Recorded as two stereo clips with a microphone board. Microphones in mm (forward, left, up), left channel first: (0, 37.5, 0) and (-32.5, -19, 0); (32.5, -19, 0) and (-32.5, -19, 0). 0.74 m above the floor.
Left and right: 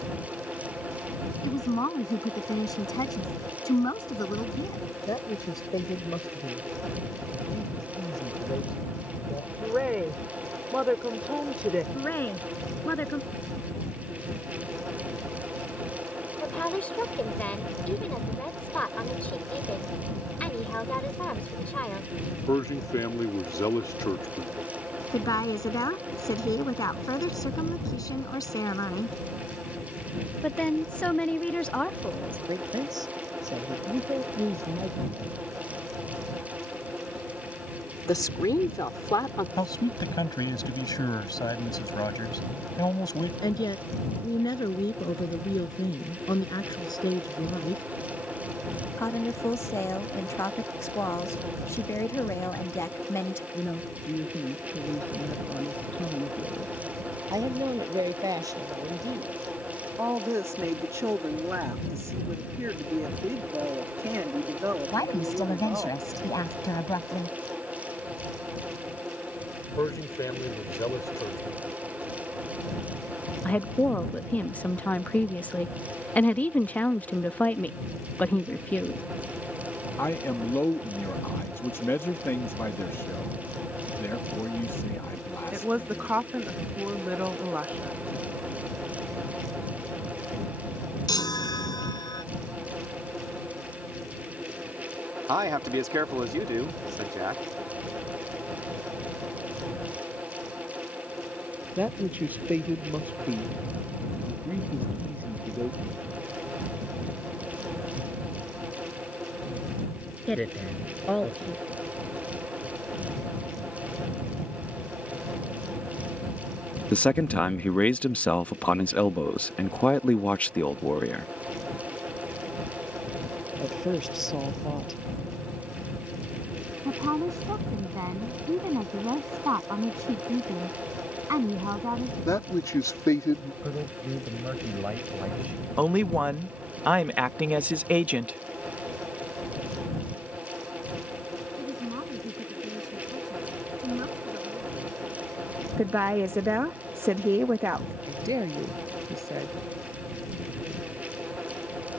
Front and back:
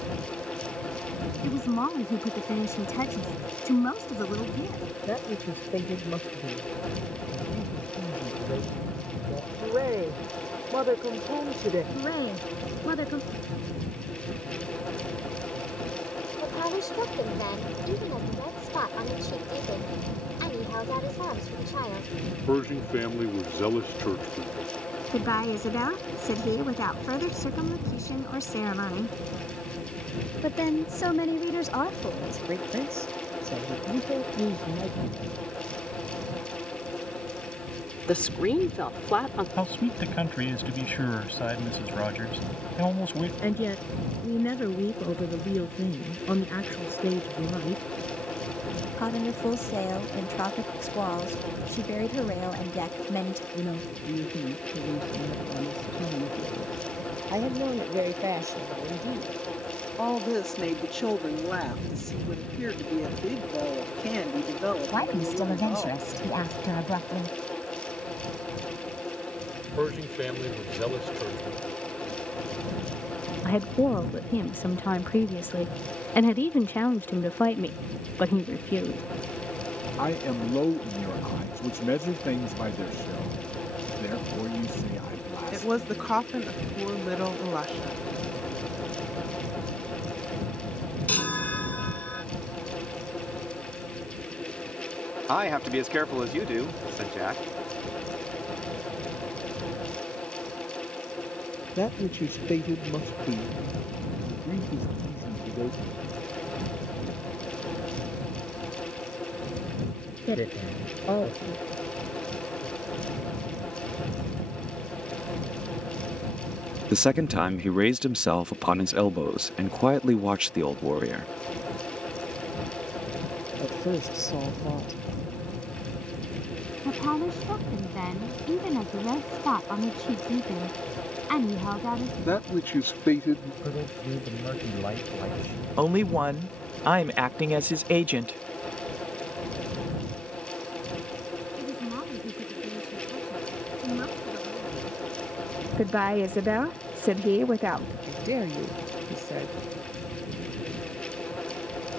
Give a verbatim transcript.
It was Molly who put the finishing touches to most of the little gift. That which is fated must be. It won't be easy to wait. But hooray! Mother comes home today. Hooray! Mother comes... The parlor strengthened then, even as the red spot on the cheek deepened. Annie held out his arms for the child. The Pershing family were zealous church people. Goodbye, Isabel, said he without further circumlocution or ceremony. But then, so many readers are fools. Great Prince, said he, Luther is Nightingale. The screen fell flat on... How sweet the country is, to be sure, sighed Missus Rogers. I almost weep. And yet, we never weep over the real thing, on the actual stage of life. Caught under full sail in tropic squalls, she buried her rail and deck many times. Enough, do you think, to loosen that honest tongue of yours? I have known it very fashionable indeed. All this made the children laugh to see what appeared to be a big ball of candy develop. Why are you still a venturist? He asked her abruptly. The Pershing family were zealous churchmen. I had quarreled with him some time previously, and had even challenged him to fight me, but he refused. I am low in your eyes, which measure things by their show. Therefore you say I blaspheme. It was the coffin of poor little Elisha. I have to be as careful as you do, said Jack. That which is fated must be. The grief is easy to wait. Get it down, all of you. The second time he raised himself upon his elbows and quietly watched the old warrior. At first Saul thought, the pallor struck them then, even as the red spot on her cheek deepened, and he held out his... That which is fated hurtled through the murky light like sheep. Only one. I'm acting as his agent. It was Molly who put the finishing touches to most of the little gifts. Goodbye, Isabel, said he without... I dare you, he said.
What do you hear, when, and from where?
1.4 s a woman speaking: 45° left
5.1 s a man speaking: 55° left
9.6 s a woman speaking: 165° left
11.9 s a woman speaking: straight ahead
16.4 s a woman speaking: 10° right
22.5 s a man speaking: 45° left
25.1 s a woman speaking: 35° left
30.4 s a woman speaking: 10° right
32.5 s a man speaking: 135° right
33.9 s a man speaking: 75° right
38.1 s a woman speaking: 65° left
39.6 s a man speaking: 65° left
43.4 s a woman speaking: 55° left
49.0 s a woman speaking: 30° left
53.5 s a woman speaking: 5° right
57.3 s a woman speaking: 145° right
60.0 s a woman speaking: 80° right
64.9 s a woman speaking: 30° left
69.8 s a man speaking: 90° left
73.5 s a woman speaking: 15° left
80.0 s a man speaking: 25° left
85.5 s a woman speaking: 100° right
91.1 s a chime: 65° left
95.3 s a man speaking: 110° right
101.8 s a man speaking: 55° right
110.3 s a woman speaking: 25° right
116.9 s a man speaking: 110° left
123.6 s a woman speaking: 35° right
126.8 s a woman speaking: 85° right
132.2 s a man speaking: 45° left
133.6 s a man speaking: 55° right
135.8 s a man speaking: 160° right
141.6 s a woman speaking: 105° right
145.8 s a woman speaking: 135° right
148.0 s a woman speaking: 150° right